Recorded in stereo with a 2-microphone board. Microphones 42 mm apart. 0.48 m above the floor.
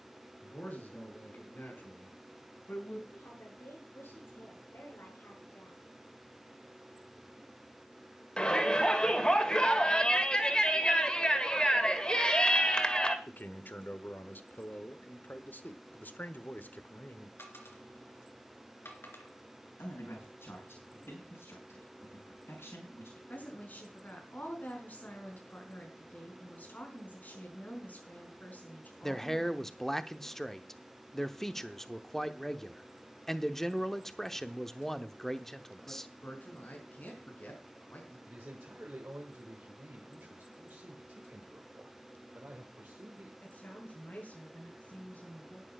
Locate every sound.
0.4 s a man speaking: 45° left (ahead or behind), 5.5 m; by 3.0 s 55° left (ahead or behind), 3.5 m
3.1 s a woman speaking: 70° left (ahead or behind), 6.5 m
8.4 s a shout: 20° left (ahead or behind), 2.0 m
13.3 s a man speaking: 50° left (ahead or behind), 1.1 m
17.4 s a dropped coin: 70° left (ahead or behind), 3 m
19.8 s a man speaking: 70° left (ahead or behind), 6 m
23.3 s a woman speaking: 45° left (ahead or behind), 4.5 m
29.0 s a man speaking: 10° left (ahead or behind), 0.8 m
35.9 s a man speaking: 45° left (ahead or behind), 5 m
38.3 s a man speaking: 50° right (ahead or behind), 1.5 m
43.4 s a woman speaking: 40° left (ahead or behind), 7 m